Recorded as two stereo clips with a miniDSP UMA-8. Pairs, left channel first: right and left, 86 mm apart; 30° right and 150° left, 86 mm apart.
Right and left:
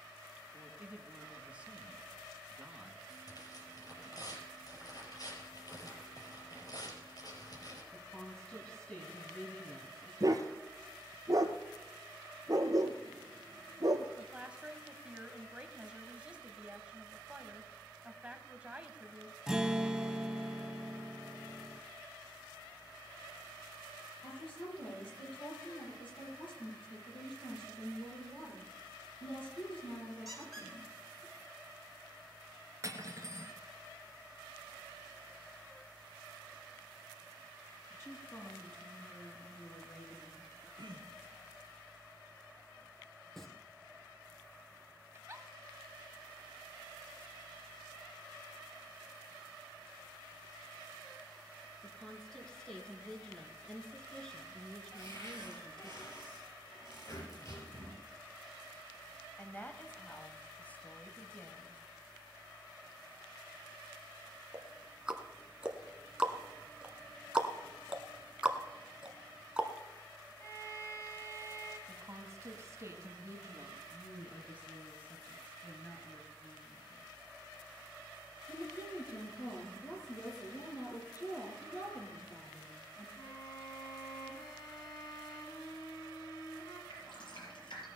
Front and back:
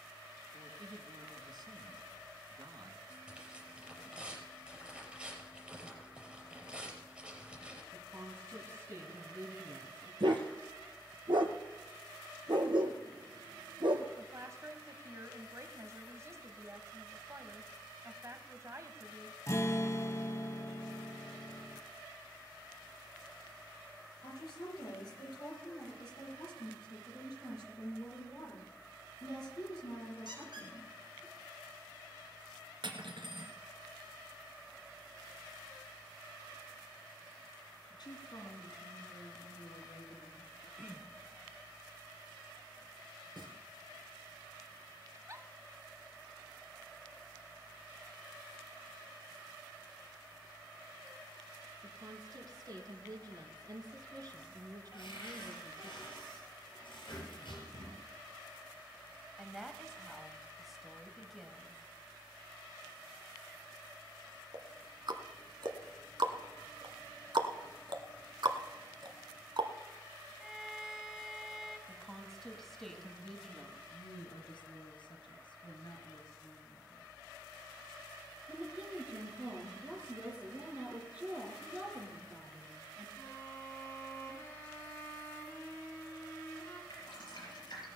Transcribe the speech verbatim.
Or is it all the same? Die. The constant state of vigilance. The classrooms of fear in great measure resisted the action of the fire, a fact which I attribute. After some days, they told him that it was their custom to take the instruments to bring away the water. He asked who was not able to help him. Did you find it when you were waiting? The constant state of vigilance and suspicion in which my mind was kept. And that is how the story begins. The constant state of vigilance knew of this royal subject, but not what is known. When the king came home, Graciosa ran out with joy to welcome his father.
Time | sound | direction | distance
0.5 | a man speaking | 165° left | 2.5 m
3.1 | tearing paper | 130° right | 5 m
7.9 | a woman speaking | 165° right | 2 m
10.2 | a dog barking | 135° left | 1.5 m
14.2 | a woman speaking | 155° left | 1.3 m
19.5 | a guitar | 10° left | 0.5 m
24.2 | a woman speaking | 70° right | 8.5 m
30.2 | a squeak | straight behind | 3.5 m
32.8 | cutlery clinking | 140° left | 1.7 m
37.9 | a woman speaking | 35° right | 3 m
40.8 | throat clearing | 85° left | 1.6 m
43.4 | singing | 175° right | 2.0 m
45.1 | a giggle | 125° left | 1.0 m
51.8 | a woman speaking | 170° right | 2.5 m
54.9 | a cupboard door | 45° right | 6.5 m
59.4 | a woman speaking | 120° right | 1.2 m
64.5 | ticking | 170° left | 1.1 m
70.4 | a violin | 125° right | 2 m
71.9 | a woman speaking | 55° left | 1.8 m
73.9 | a woman speaking | 25° right | 3.5 m
78.5 | a woman speaking | 135° right | 3.5 m
83.2 | a violin | 90° right | 3 m
86.9 | dripping | 65° right | 5.5 m